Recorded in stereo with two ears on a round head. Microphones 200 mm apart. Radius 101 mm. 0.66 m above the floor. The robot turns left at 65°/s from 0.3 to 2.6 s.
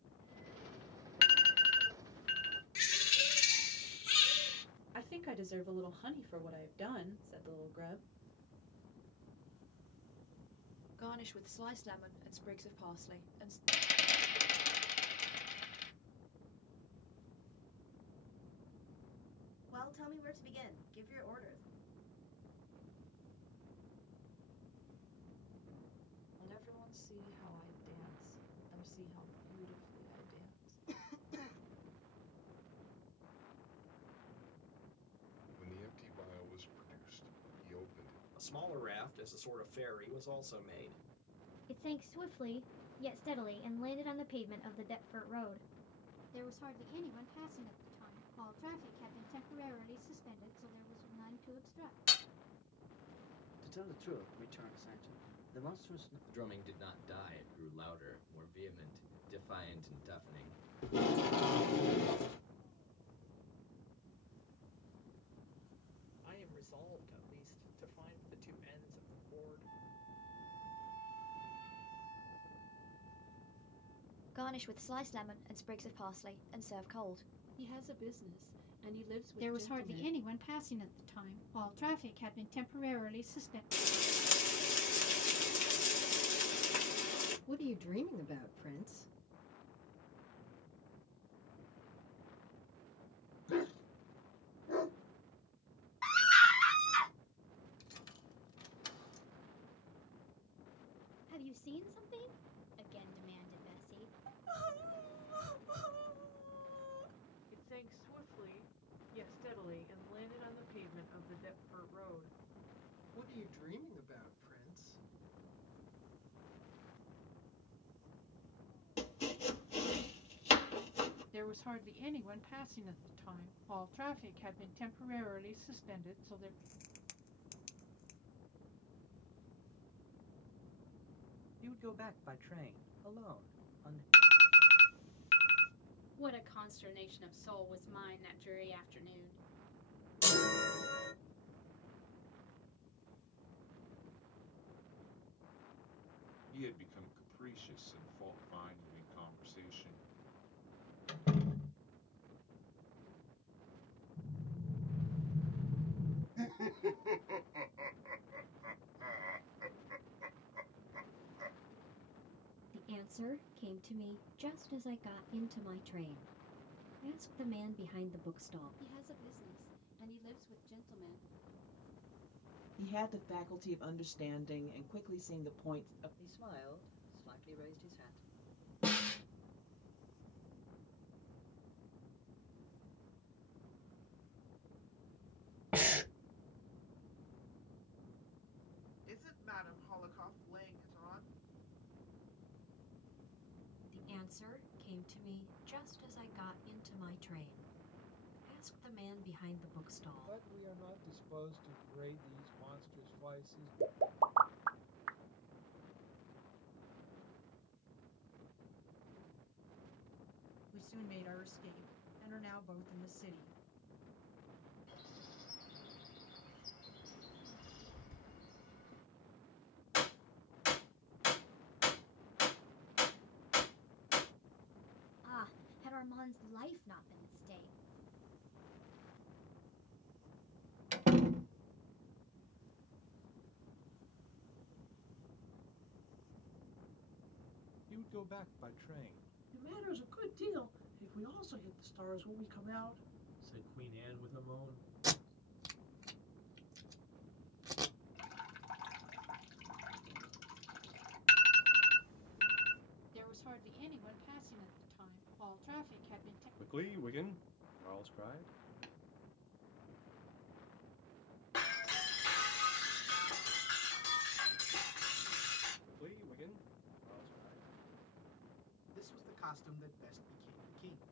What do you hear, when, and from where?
1.2 s an alarm: 45° left (ahead or behind), 1.3 m; by 2.6 s 30° left (ahead or behind), 1.3 m
2.8 s a bird: 65° left (ahead or behind), 1.0 m
4.9 s a woman speaking: 25° right (ahead or behind), 1.0 m
11.0 s a woman speaking: 50° left (ahead or behind), 1.4 m
13.7 s a rattle: 35° left (ahead or behind), 0.7 m
19.7 s a woman speaking: 55° left (ahead or behind), 2 m
26.4 s a woman speaking: 35° left (ahead or behind), 2.0 m
30.9 s a cough: 30° left (ahead or behind), 1.0 m
35.6 s a man speaking: 40° left (ahead or behind), 1.8 m
38.4 s a man speaking: 55° left (ahead or behind), 1.8 m
41.7 s a woman speaking: 25° left (ahead or behind), 0.6 m
46.3 s a woman speaking: 15° left (ahead or behind), 0.8 m
52.1 s hammering: 65° left (ahead or behind), 1.4 m
53.6 s a man speaking: 45° left (ahead or behind), 1.7 m
56.3 s a man speaking: 50° left (ahead or behind), 2 m
60.8 s tape being pulled: 55° left (ahead or behind), 1.2 m
66.2 s a woman speaking: 40° left (ahead or behind), 1.8 m
69.6 s a flute: 30° left (ahead or behind), 2 m
74.3 s a woman speaking: 5° left (ahead or behind), 0.8 m
77.6 s a woman speaking: 25° right (ahead or behind), 0.8 m
79.4 s a woman speaking: 30° left (ahead or behind), 0.7 m
83.7 s frying: 35° left (ahead or behind), 1.4 m
87.5 s a woman speaking: 30° left (ahead or behind), 1.1 m
93.5 s a dog barking: 55° left (ahead or behind), 1.0 m
96.0 s a scream: 5° left (ahead or behind), 1.2 m
97.8 s keys jangling: 20° left (ahead or behind), 0.7 m
101.3 s a woman speaking: 30° left (ahead or behind), 0.7 m
104.3 s crying: 60° right (ahead or behind), 0.9 m
107.5 s a woman speaking: 70° left (ahead or behind), 1.4 m
113.1 s a woman speaking: 55° left (ahead or behind), 1.8 m
119.0 s chopping: 30° left (ahead or behind), 1.1 m
121.3 s a woman speaking: 10° right (ahead or behind), 0.7 m
126.6 s a crack: 40° left (ahead or behind), 0.6 m
131.6 s a man speaking: 10° right (ahead or behind), 0.7 m
134.1 s an alarm: 30° left (ahead or behind), 0.6 m
136.2 s a woman speaking: 55° left (ahead or behind), 1.6 m
140.2 s a chime: 10° left (ahead or behind), 1.2 m
146.5 s a man speaking: 60° left (ahead or behind), 1.6 m
151.1 s a door slam: 35° left (ahead or behind), 2 m
154.2 s breathing: centre (ahead or behind), 1.3 m
156.4 s laughter: 20° right (ahead or behind), 1.0 m
162.7 s a woman speaking: 30° right (ahead or behind), 0.6 m
168.8 s a woman speaking: 20° left (ahead or behind), 0.9 m
172.8 s a woman speaking: 45° left (ahead or behind), 1.3 m
176.2 s a man speaking: 35° left (ahead or behind), 1.6 m
178.8 s a snare drum: 5° left (ahead or behind), 1.0 m
185.7 s breathing: 5° right (ahead or behind), 0.7 m
189.1 s a woman speaking: 60° left (ahead or behind), 2 m
193.9 s a woman speaking: 65° left (ahead or behind), 2.5 m
200.3 s a man speaking: 20° right (ahead or behind), 0.8 m
203.8 s a pop: 60° right (ahead or behind), 0.5 m
210.7 s a woman speaking: 60° left (ahead or behind), 1.6 m
214.9 s a bird: 40° left (ahead or behind), 1.5 m
219.9 s a gunshot: 60° left (ahead or behind), 1.9 m
225.2 s a woman speaking: 50° left (ahead or behind), 1.0 m
230.9 s a door slam: 35° right (ahead or behind), 0.7 m
237.9 s a man speaking: 20° left (ahead or behind), 0.5 m
239.5 s a man speaking: 45° right (ahead or behind), 1.2 m
245.0 s tape being pulled: 15° right (ahead or behind), 0.8 m
248.2 s dripping: 55° left (ahead or behind), 1.5 m
251.3 s an alarm: 35° left (ahead or behind), 2.0 m
253.1 s a woman speaking: 25° right (ahead or behind), 1.0 m
256.6 s a man speaking: 25° left (ahead or behind), 0.6 m
258.8 s tapping: 35° right (ahead or behind), 0.7 m
261.5 s breaking glass: 50° left (ahead or behind), 1.7 m
265.9 s a man speaking: 20° left (ahead or behind), 1.2 m
268.9 s a man speaking: 50° left (ahead or behind), 1.6 m